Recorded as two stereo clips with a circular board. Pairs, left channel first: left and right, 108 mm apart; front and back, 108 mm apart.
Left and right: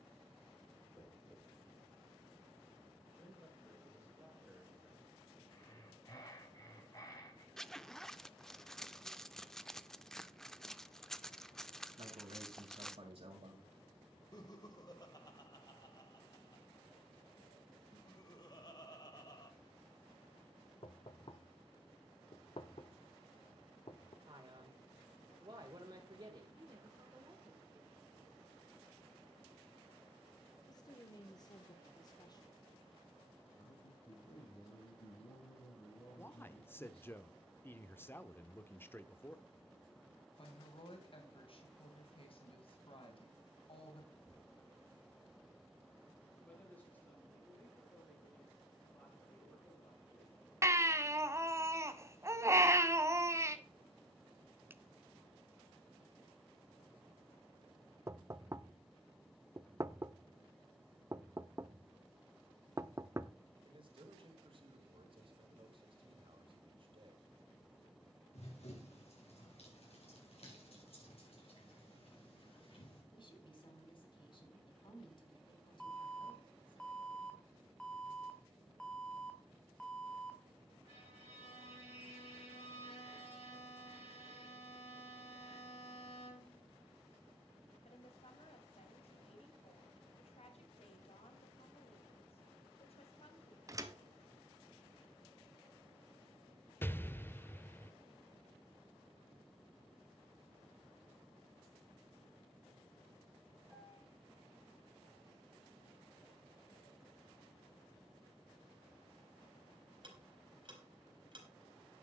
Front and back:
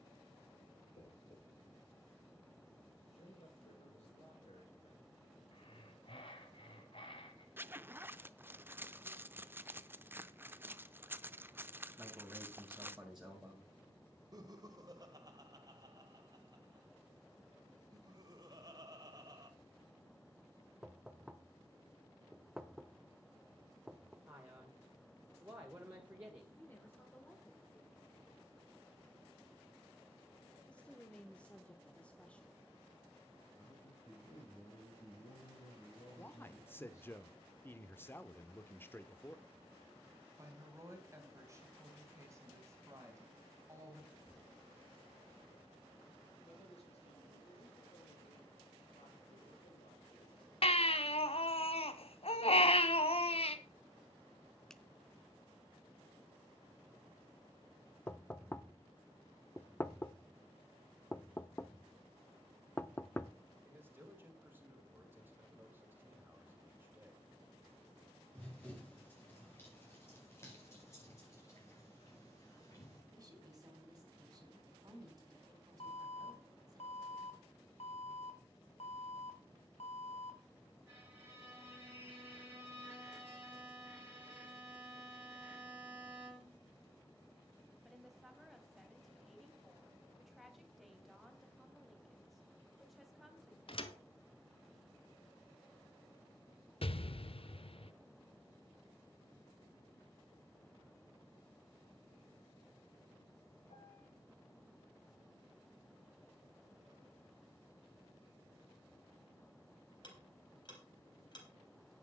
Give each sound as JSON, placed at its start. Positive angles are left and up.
{"t": 1.0, "sound": "a dropped coin", "azimuth_deg": 20, "distance_m": 5.0}
{"t": 3.0, "sound": "a man speaking", "azimuth_deg": -15, "distance_m": 6.5}
{"t": 5.5, "sound": "breathing", "azimuth_deg": 35, "distance_m": 2.0}
{"t": 7.6, "sound": "a zipper", "azimuth_deg": 170, "distance_m": 0.5}
{"t": 12.0, "sound": "a man speaking", "azimuth_deg": -95, "distance_m": 2.5}
{"t": 14.3, "sound": "laughter", "azimuth_deg": 135, "distance_m": 1.9}
{"t": 20.8, "sound": "knocking", "azimuth_deg": 95, "distance_m": 1.0}
{"t": 24.2, "sound": "a man speaking", "azimuth_deg": -110, "distance_m": 2.0}
{"t": 26.6, "sound": "a woman speaking", "azimuth_deg": -65, "distance_m": 1.7}
{"t": 30.7, "sound": "a woman speaking", "azimuth_deg": 75, "distance_m": 0.9}
{"t": 33.6, "sound": "a man speaking", "azimuth_deg": 60, "distance_m": 3.5}
{"t": 36.2, "sound": "a man speaking", "azimuth_deg": 45, "distance_m": 0.9}
{"t": 40.4, "sound": "a woman speaking", "azimuth_deg": 120, "distance_m": 2.5}
{"t": 44.1, "sound": "a child speaking", "azimuth_deg": -110, "distance_m": 2.0}
{"t": 46.4, "sound": "a woman speaking", "azimuth_deg": 15, "distance_m": 6.0}
{"t": 50.6, "sound": "a baby crying", "azimuth_deg": -25, "distance_m": 0.9}
{"t": 54.7, "sound": "a finger snap", "azimuth_deg": -75, "distance_m": 0.5}
{"t": 58.1, "sound": "knocking", "azimuth_deg": -55, "distance_m": 0.6}
{"t": 63.6, "sound": "a man speaking", "azimuth_deg": -110, "distance_m": 2.5}
{"t": 68.3, "sound": "running footsteps", "azimuth_deg": 75, "distance_m": 5.0}
{"t": 73.1, "sound": "a woman speaking", "azimuth_deg": 125, "distance_m": 3.5}
{"t": 75.8, "sound": "an alarm", "azimuth_deg": 10, "distance_m": 1.9}
{"t": 80.9, "sound": "a violin", "azimuth_deg": 110, "distance_m": 5.0}
{"t": 87.8, "sound": "a woman speaking", "azimuth_deg": 90, "distance_m": 2.5}
{"t": 93.7, "sound": "a thud", "azimuth_deg": -30, "distance_m": 1.1}
{"t": 96.8, "sound": "an explosion", "azimuth_deg": 20, "distance_m": 0.5}
{"t": 103.7, "sound": "a piano", "azimuth_deg": 10, "distance_m": 5.5}
{"t": 110.0, "sound": "ticking", "azimuth_deg": -45, "distance_m": 4.0}